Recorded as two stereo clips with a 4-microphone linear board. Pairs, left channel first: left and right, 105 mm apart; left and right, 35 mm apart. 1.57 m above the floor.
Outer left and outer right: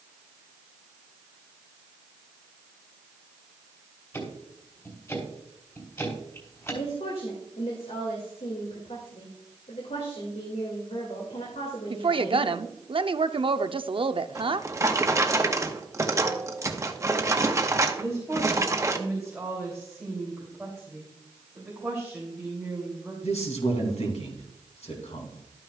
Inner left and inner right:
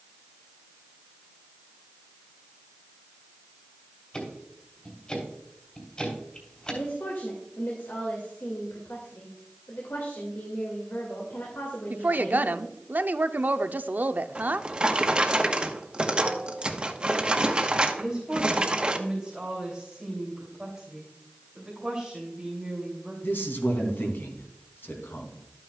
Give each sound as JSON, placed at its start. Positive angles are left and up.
{"t": 4.1, "sound": "ticking", "side_deg": 25, "distance_m": 3.0}
{"t": 6.8, "sound": "a woman speaking", "side_deg": 75, "distance_m": 2.0}
{"t": 11.9, "sound": "a woman speaking", "side_deg": -55, "distance_m": 0.5}
{"t": 14.3, "sound": "a drawer", "side_deg": -30, "distance_m": 1.0}
{"t": 18.0, "sound": "a woman speaking", "side_deg": -10, "distance_m": 3.0}
{"t": 23.2, "sound": "a man speaking", "side_deg": 85, "distance_m": 3.0}